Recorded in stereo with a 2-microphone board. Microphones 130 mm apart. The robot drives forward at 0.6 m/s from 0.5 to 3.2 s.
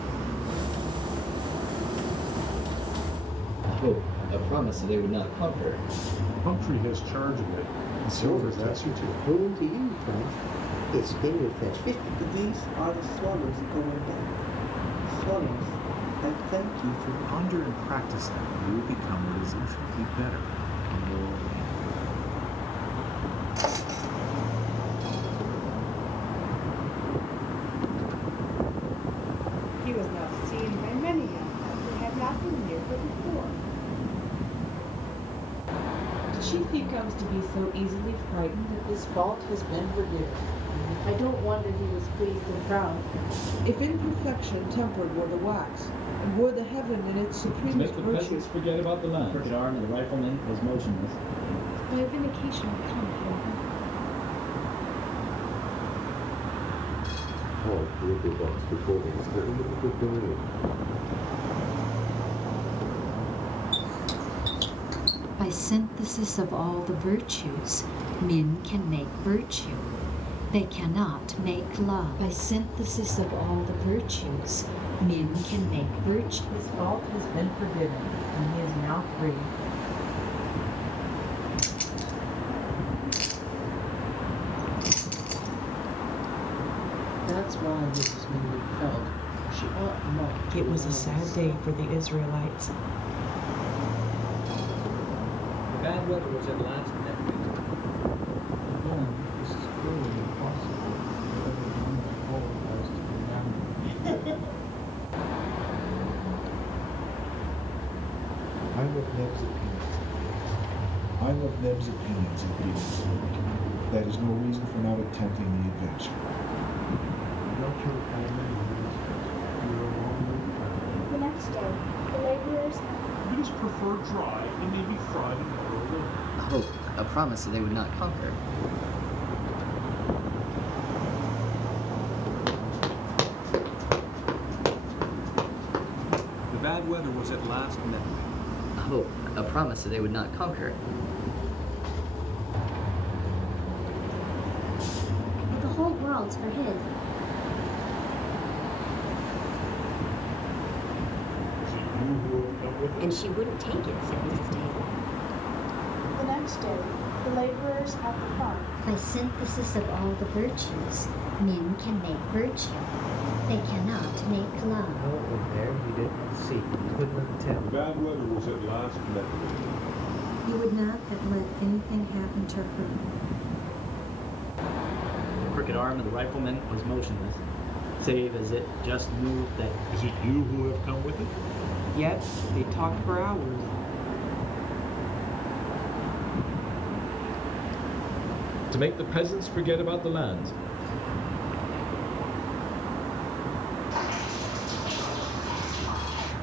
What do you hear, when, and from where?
3.7 s a man speaking: 55° right (ahead or behind), 2.5 m
6.5 s a man speaking: 30° right (ahead or behind), 1.3 m
8.1 s a man speaking: 25° right (ahead or behind), 2.5 m
12.2 s a man speaking: 35° right (ahead or behind), 4 m
17.3 s a man speaking: 25° right (ahead or behind), 1.2 m
23.6 s a drawer: 25° right (ahead or behind), 1.1 m
29.9 s a woman speaking: 5° left (ahead or behind), 4 m
36.3 s a woman speaking: 35° right (ahead or behind), 2.5 m
38.9 s a woman speaking: 25° right (ahead or behind), 6 m
41.0 s a woman speaking: 15° right (ahead or behind), 1.9 m
43.6 s a woman speaking: 45° right (ahead or behind), 2 m
47.7 s a man speaking: 45° right (ahead or behind), 2 m
49.2 s a man speaking: 40° right (ahead or behind), 1.9 m
51.9 s a woman speaking: 55° right (ahead or behind), 2 m
57.6 s a man speaking: 15° left (ahead or behind), 3.5 m
63.7 s a squeak: 25° right (ahead or behind), 5 m
65.4 s a woman speaking: 5° right (ahead or behind), 1.0 m
72.2 s a woman speaking: 60° right (ahead or behind), 3 m
76.5 s a woman speaking: 15° right (ahead or behind), 5.5 m
81.6 s keys jangling: 10° left (ahead or behind), 2 m
87.2 s a woman speaking: 5° right (ahead or behind), 6 m
90.5 s a woman speaking: 10° left (ahead or behind), 1.1 m
95.7 s a man speaking: 15° right (ahead or behind), 3 m
98.7 s a man speaking: 50° right (ahead or behind), 4 m
103.8 s laughter: 5° left (ahead or behind), 3.5 m
108.7 s a man speaking: 10° right (ahead or behind), 2.5 m
111.2 s a man speaking: 55° right (ahead or behind), 3.5 m
117.5 s a man speaking: 10° right (ahead or behind), 4.5 m
121.1 s a woman speaking: 30° right (ahead or behind), 5 m
123.2 s a man speaking: 35° right (ahead or behind), 1.8 m
126.4 s a man speaking: 25° right (ahead or behind), 1.2 m
132.5 s running footsteps: 10° right (ahead or behind), 3.5 m; by 136.2 s 30° right (ahead or behind), 5 m
136.5 s a man speaking: 30° right (ahead or behind), 1.2 m
138.8 s a man speaking: 10° right (ahead or behind), 1.2 m
145.5 s a woman speaking: 30° right (ahead or behind), 2 m
151.6 s a man speaking: 25° right (ahead or behind), 3.5 m
153.0 s a woman speaking: 5° right (ahead or behind), 1.8 m
156.2 s a woman speaking: 30° right (ahead or behind), 6.5 m
158.9 s a woman speaking: 15° right (ahead or behind), 2.5 m
164.9 s a man speaking: 20° right (ahead or behind), 3 m
167.6 s a man speaking: 30° right (ahead or behind), 2.5 m
170.5 s a woman speaking: 30° right (ahead or behind), 1.8 m
175.4 s a man speaking: 15° right (ahead or behind), 1.5 m
179.9 s a man speaking: 5° right (ahead or behind), 1.1 m
181.9 s a woman speaking: 10° right (ahead or behind), 1.1 m
188.7 s a man speaking: 10° right (ahead or behind), 1.7 m
193.9 s dripping: 30° right (ahead or behind), 4 m